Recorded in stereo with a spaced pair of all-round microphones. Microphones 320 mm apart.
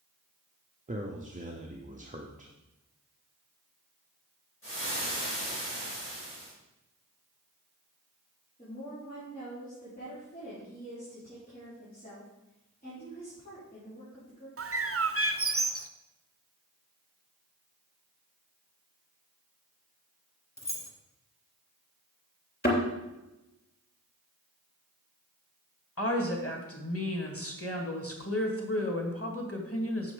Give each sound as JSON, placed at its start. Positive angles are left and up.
{"t": 0.9, "sound": "a man speaking", "side_deg": -25, "distance_m": 0.8}
{"t": 4.6, "sound": "frying", "side_deg": 40, "distance_m": 4.5}
{"t": 8.6, "sound": "a woman speaking", "side_deg": 25, "distance_m": 4.0}
{"t": 14.6, "sound": "a bird", "side_deg": -45, "distance_m": 0.6}
{"t": 20.6, "sound": "keys jangling", "side_deg": 55, "distance_m": 1.3}
{"t": 22.6, "sound": "a thud", "side_deg": 30, "distance_m": 2.5}
{"t": 26.0, "sound": "a woman speaking", "side_deg": 45, "distance_m": 2.0}